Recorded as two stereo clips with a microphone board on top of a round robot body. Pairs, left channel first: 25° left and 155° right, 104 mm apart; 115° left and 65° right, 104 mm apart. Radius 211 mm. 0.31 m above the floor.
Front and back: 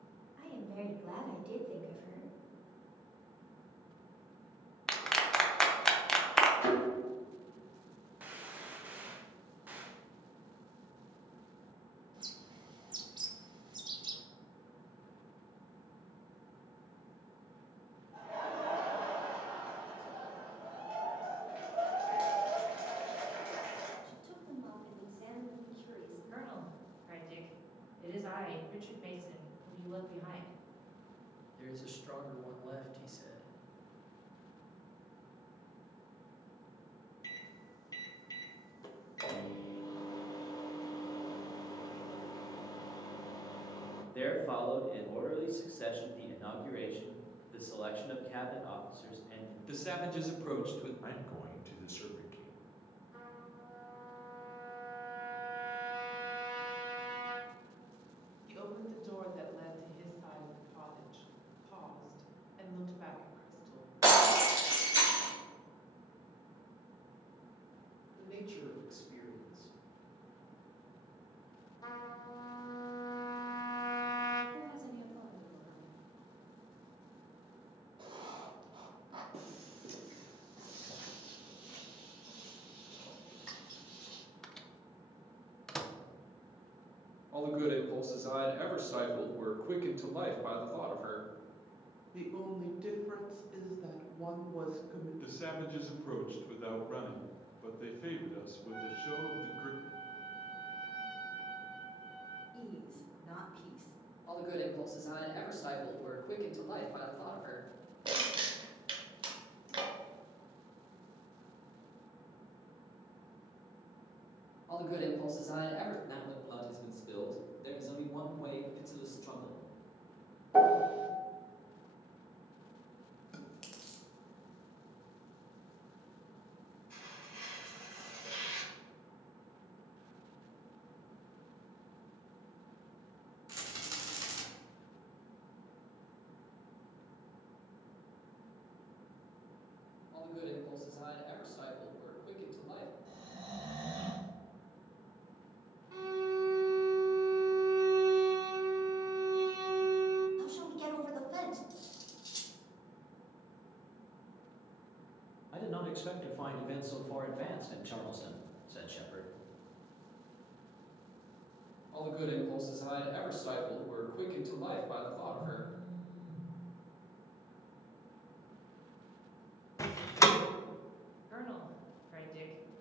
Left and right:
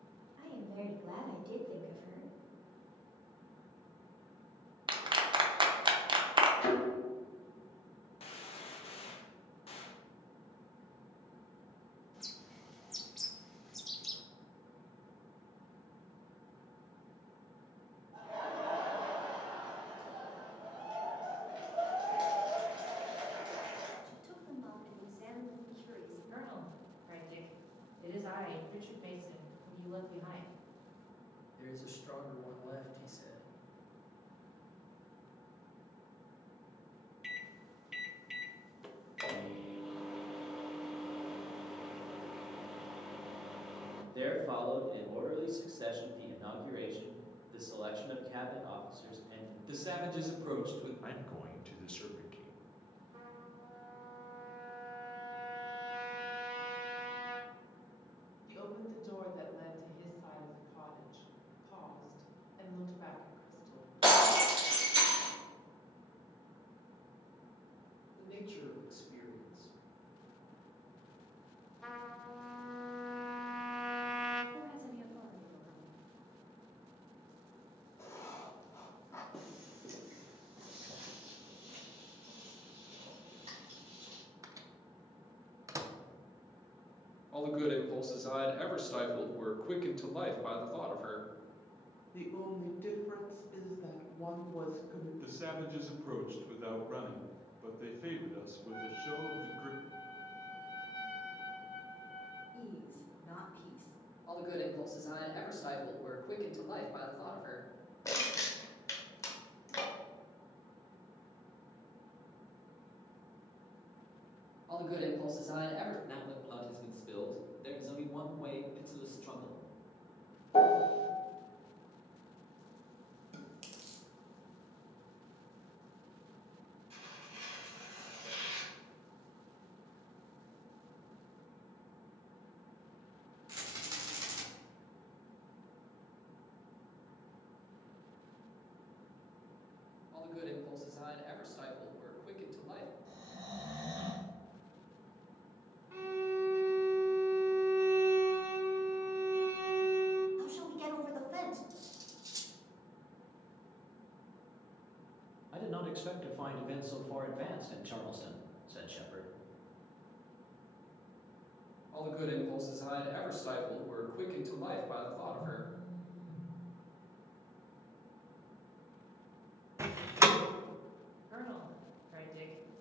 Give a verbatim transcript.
I am very glad I did think of her. She took them up and examined them curiously. "Colonel," cried Dick, "it is I, Richard Mason, whom you left behind." "There is a stronger one left," he said. There followed in orderly succession the inauguration, the selection of cabinet officers, and the savages approached with "I'm going to the Serpent King." He opened the door that led to his side of the cottage, paused, and looked back at Crystal. The nature of experience. Who has any authority over me? All the good impulses I had ever stifled were quickened to life by the thought of her. The only difference is that one was committed. The savages approached without running, but they favored us with a show of the grip. Ease, not peace. All the good impulses I had ever stifled were quickened to life by the thought of her. All the good impulses I had ever... Now when blood has been spilled, there is only one way into the struggle. All the good impulses I had ever stifled were quickened to life. How shall we get over the fence? I did not expect to find events so far advanced in Charleston, said Shepard. All the good impulses I had ever stifled were quickened to life by the thought of her. "Colonel," cried Dick,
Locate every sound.
0.4 s a woman speaking: 80° right, 1.9 m
4.9 s a clap: 60° right, 0.9 m
6.6 s a thud: 85° left, 1.2 m
8.2 s a gunshot: 130° left, 0.6 m
12.1 s a bird: 160° right, 0.8 m
18.1 s laughter: 80° right, 1.3 m
24.0 s a woman speaking: 145° right, 1.4 m
26.3 s a woman speaking: 75° right, 1.9 m
31.6 s a man speaking: 105° left, 1.1 m
37.2 s a microwave: 15° left, 0.8 m
44.1 s a man speaking: 45° right, 1.2 m
49.7 s a man speaking: 55° right, 1.4 m
51.0 s a man speaking: 45° left, 1.0 m
53.1 s a trumpet: 80° right, 1.7 m
58.5 s a woman speaking: 115° left, 1.6 m
64.0 s breaking glass: 100° right, 1.9 m
68.2 s a man speaking: 110° left, 1.9 m
71.8 s a trumpet: 25° left, 0.8 m
74.5 s a woman speaking: 135° right, 1.2 m
78.0 s writing: 175° left, 0.9 m
79.3 s footsteps: 160° right, 0.7 m; by 84.2 s 65° right, 3 m
84.4 s a microwave: 60° right, 0.7 m
87.3 s a man speaking: 170° right, 1.2 m
92.1 s a woman speaking: 135° left, 1.1 m
95.2 s a man speaking: 30° right, 1.0 m
98.7 s a trumpet: 65° left, 0.9 m
102.5 s a woman speaking: 90° left, 1.4 m
104.3 s a man speaking: 70° left, 1.4 m
108.0 s crushing: 170° left, 1.0 m
114.7 s a man speaking: 35° right, 1.8 m
116.0 s a man speaking: 45° left, 1.6 m
120.5 s a piano: 130° left, 0.7 m
123.3 s chewing: 60° right, 0.6 m
126.9 s tearing paper: 55° right, 1.6 m
133.5 s a rattle: 110° right, 1.6 m
140.1 s a man speaking: 20° left, 1.4 m
143.1 s snoring: 115° right, 1.5 m
145.9 s a violin: 120° right, 0.7 m
150.4 s a woman speaking: 125° right, 1.3 m
151.7 s cutlery clinking: 20° right, 0.9 m
155.5 s a man speaking: 15° right, 1.1 m
161.9 s a man speaking: 60° left, 1.7 m
165.3 s a phone buzzing: 155° right, 0.8 m
169.8 s a door slam: 20° right, 0.7 m
171.3 s a woman speaking: 55° right, 1.1 m